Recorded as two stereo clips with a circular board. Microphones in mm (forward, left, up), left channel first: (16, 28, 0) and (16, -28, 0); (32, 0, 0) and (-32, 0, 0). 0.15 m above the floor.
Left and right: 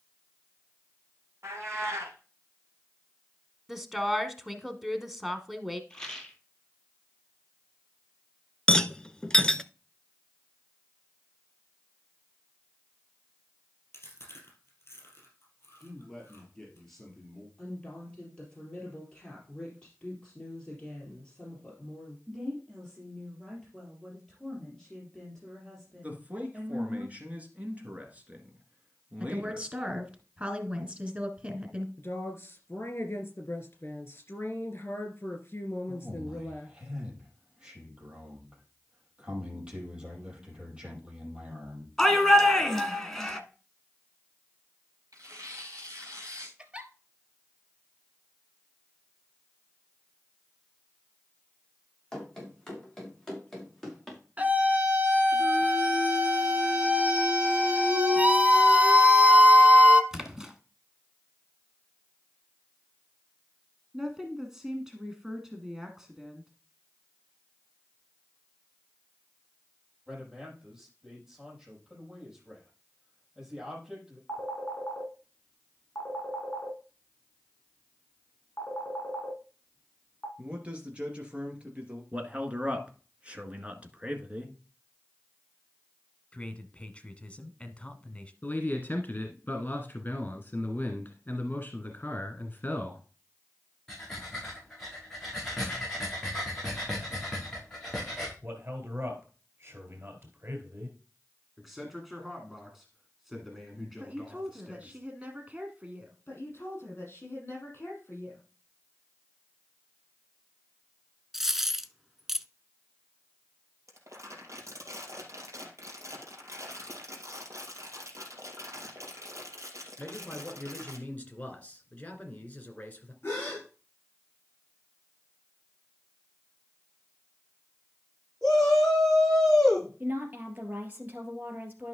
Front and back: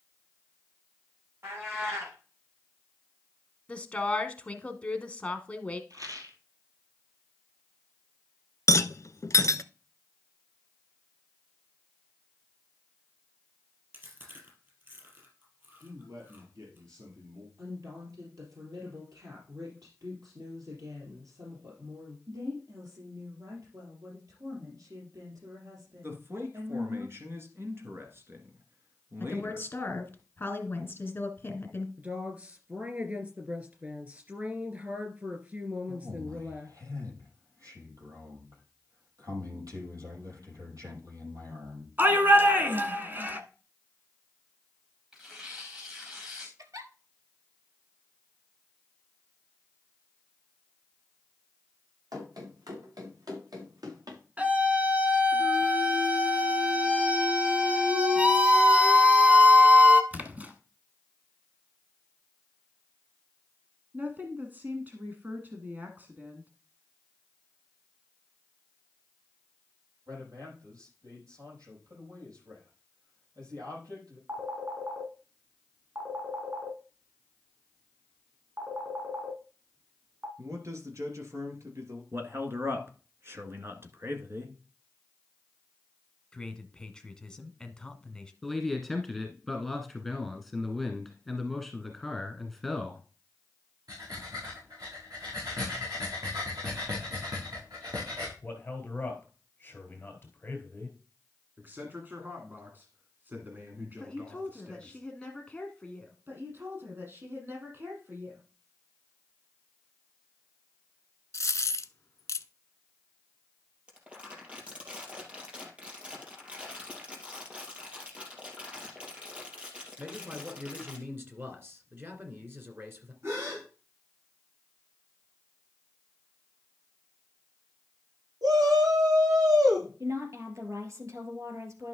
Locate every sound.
1.4 s a cat meowing: 130° right, 3 m
3.7 s a woman speaking: 15° right, 1.1 m
5.9 s a rattle: 165° left, 1.6 m
8.7 s a rattle: 15° left, 0.6 m
13.9 s chewing: 130° left, 3.5 m
15.8 s a man speaking: 170° left, 3 m
17.6 s a woman speaking: 160° left, 3.5 m
22.3 s a woman speaking: 170° left, 4 m
26.0 s a man speaking: 145° right, 2 m
29.2 s a woman speaking: 35° right, 1.8 m
32.0 s a woman speaking: 120° left, 3 m
35.9 s a man speaking: 165° right, 5.5 m
42.0 s a shout: 165° left, 1.3 m
45.1 s tearing paper: 100° right, 3.5 m
46.6 s a giggle: 160° right, 1.0 m
52.1 s running footsteps: 165° left, 5.5 m; by 54.2 s 175° left, 5 m
54.4 s a scream: 130° right, 1.3 m
60.1 s a splash: 160° right, 1.1 m
63.9 s a woman speaking: 165° right, 1.3 m
70.1 s a man speaking: 170° right, 6 m
74.3 s a phone ringing: 130° left, 3.5 m
80.4 s a man speaking: 155° right, 2 m
82.1 s a man speaking: 150° right, 1.6 m
86.3 s a man speaking: 60° left, 1.0 m
88.4 s a man speaking: 85° left, 1.4 m
93.9 s breathing: 170° left, 5.5 m
98.4 s a man speaking: 55° right, 2.5 m
101.6 s a man speaking: 175° right, 1.7 m
104.0 s a woman speaking: 55° right, 1.2 m
106.3 s a woman speaking: 130° left, 4.5 m
111.3 s a dropped coin: 10° right, 0.5 m
113.9 s crumpling: 110° right, 3 m
120.0 s a man speaking: 145° left, 2 m
123.2 s a gasp: 135° left, 7 m
128.4 s a shout: 170° left, 8 m
130.0 s a woman speaking: 145° right, 2.5 m